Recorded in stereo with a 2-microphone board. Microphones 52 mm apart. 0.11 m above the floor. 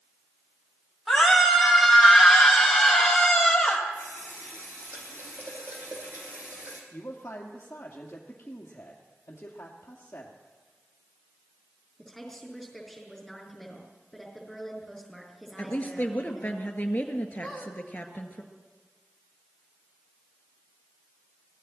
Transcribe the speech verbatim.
You will find the sergeant at the King's Head until half past seven. The type superscription was non-committal, but at the Berlin postmark, his eyes... At least they would have been had they made an attack, said the captain. For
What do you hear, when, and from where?
1.1 s a scream: 5° right (ahead or behind), 5 m; by 3.8 s 15° left (ahead or behind), 3 m
3.9 s a running tap: 50° right (ahead or behind), 3.5 m
6.9 s a man speaking: 30° left (ahead or behind), 2 m
12.0 s a woman speaking: 5° left (ahead or behind), 5 m
15.6 s a woman speaking: 30° left (ahead or behind), 1.6 m
17.4 s a squeak: centre (ahead or behind), 3.5 m